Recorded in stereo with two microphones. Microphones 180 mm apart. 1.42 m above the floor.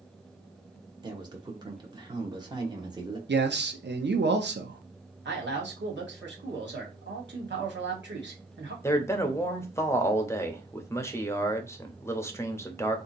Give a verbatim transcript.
There was the footprint of the hound beside him as he leapt. Yes, and you also. I allow school books for schools are all too powerful obtruse. And ho- there had been a warm thaw all day, with mushy yards and little streams of dark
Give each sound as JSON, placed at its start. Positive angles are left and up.
{"t": 1.0, "sound": "a man speaking", "side_deg": -25, "distance_m": 1.0}
{"t": 3.3, "sound": "a man speaking", "side_deg": -75, "distance_m": 0.8}
{"t": 5.2, "sound": "a man speaking", "side_deg": -80, "distance_m": 1.4}
{"t": 8.8, "sound": "a man speaking", "side_deg": 15, "distance_m": 0.7}